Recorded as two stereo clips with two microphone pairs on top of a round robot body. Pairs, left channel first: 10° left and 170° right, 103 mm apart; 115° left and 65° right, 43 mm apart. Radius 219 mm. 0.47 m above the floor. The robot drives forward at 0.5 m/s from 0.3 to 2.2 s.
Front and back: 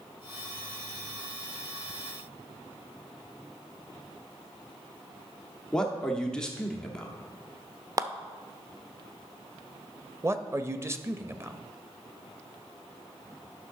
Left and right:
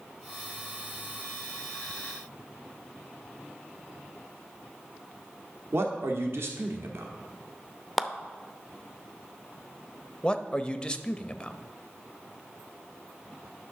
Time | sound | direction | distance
5.7 | a man speaking | 75° right | 1.3 m
8.0 | a clap | 170° right | 0.9 m
10.2 | a man speaking | 150° left | 0.9 m